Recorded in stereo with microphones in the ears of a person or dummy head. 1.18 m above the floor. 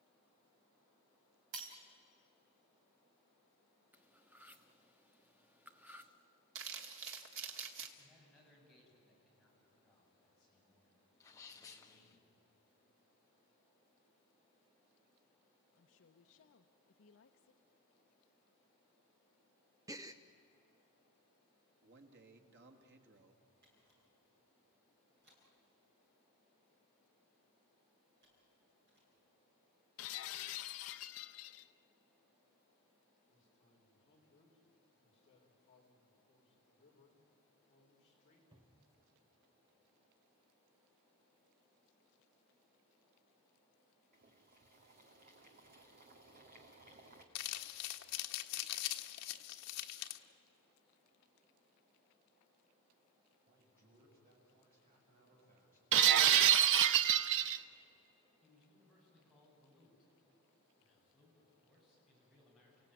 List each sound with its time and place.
1.5 s breaking glass: 55° right (ahead or behind), 3 m
3.9 s cutlery clinking: centre (ahead or behind), 1.2 m
6.5 s crumpling: 75° right (ahead or behind), 2 m
8.0 s a man speaking: 10° left (ahead or behind), 7.5 m
11.2 s a sneeze: 25° left (ahead or behind), 1.6 m
15.7 s a woman speaking: 65° left (ahead or behind), 0.9 m
19.9 s a gasp: 15° right (ahead or behind), 0.9 m
21.8 s a man speaking: 65° right (ahead or behind), 2.5 m
23.6 s a camera shutter: 50° right (ahead or behind), 9.5 m
30.0 s breaking glass: 75° left (ahead or behind), 0.8 m
33.3 s a man speaking: 40° left (ahead or behind), 4.5 m
38.5 s a cupboard door: 20° right (ahead or behind), 1.4 m
44.1 s boiling: 45° right (ahead or behind), 2 m
47.4 s crumpling: 85° left, 1.4 m
53.5 s a man speaking: 40° right (ahead or behind), 7.5 m
55.9 s breaking glass: 65° right (ahead or behind), 0.7 m
58.4 s a man speaking: 5° left (ahead or behind), 9 m